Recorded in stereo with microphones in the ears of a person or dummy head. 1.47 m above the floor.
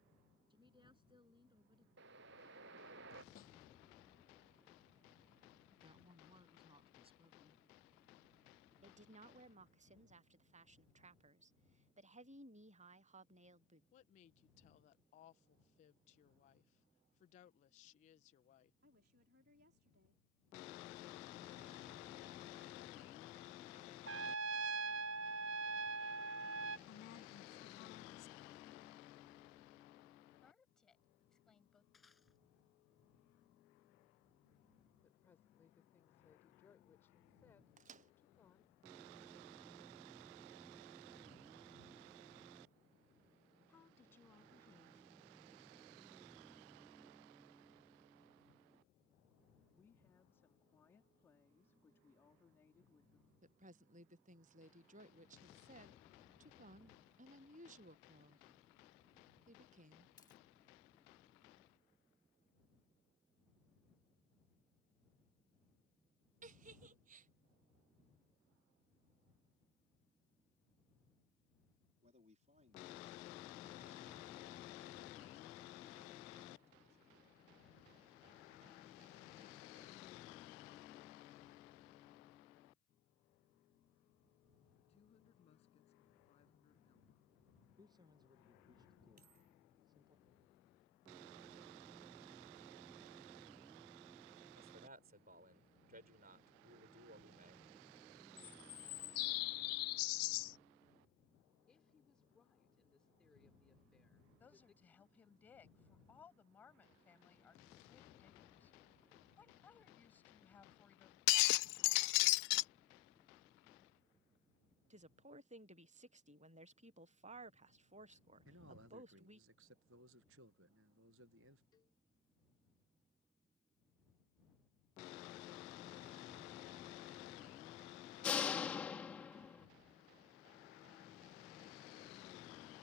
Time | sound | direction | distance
0.5 | a woman speaking | 25° right (ahead or behind) | ?
2.0 | a whoosh | 65° right (ahead or behind) | ?
3.3 | a snare drum | 50° left (ahead or behind) | ?
5.7 | a woman speaking | 30° right (ahead or behind) | ?
8.8 | a woman speaking | 40° right (ahead or behind) | ?
13.9 | a woman speaking | 45° left (ahead or behind) | ?
18.8 | a woman speaking | 60° right (ahead or behind) | ?
24.1 | a trumpet | 75° right (ahead or behind) | ?
26.9 | a woman speaking | 70° left (ahead or behind) | ?
30.4 | a woman speaking | 5° left (ahead or behind) | ?
31.9 | breaking glass | centre (ahead or behind) | ?
35.0 | a woman speaking | 15° left (ahead or behind) | ?
37.8 | a microwave | 45° right (ahead or behind) | ?
43.7 | a woman speaking | 15° left (ahead or behind) | ?
49.7 | a woman speaking | 15° left (ahead or behind) | ?
53.4 | a woman speaking | 45° right (ahead or behind) | ?
60.2 | a dropped coin | 25° left (ahead or behind) | ?
66.4 | a giggle | 45° right (ahead or behind) | ?
72.0 | a man speaking | 40° right (ahead or behind) | ?
84.9 | a woman speaking | 35° left (ahead or behind) | ?
87.8 | a man speaking | 25° right (ahead or behind) | ?
89.2 | a dropped coin | 55° right (ahead or behind) | ?
94.5 | a man speaking | 55° right (ahead or behind) | ?
98.4 | a bird | 60° left (ahead or behind) | ?
101.7 | a woman speaking | 5° left (ahead or behind) | ?
104.4 | a woman speaking | 10° left (ahead or behind) | ?
111.3 | breaking glass | 60° left (ahead or behind) | ?
114.9 | a woman speaking | 40° right (ahead or behind) | ?
118.5 | a man speaking | 80° right | ?
121.7 | a cowbell | 25° left (ahead or behind) | ?
128.2 | a door slam | 10° left (ahead or behind) | ?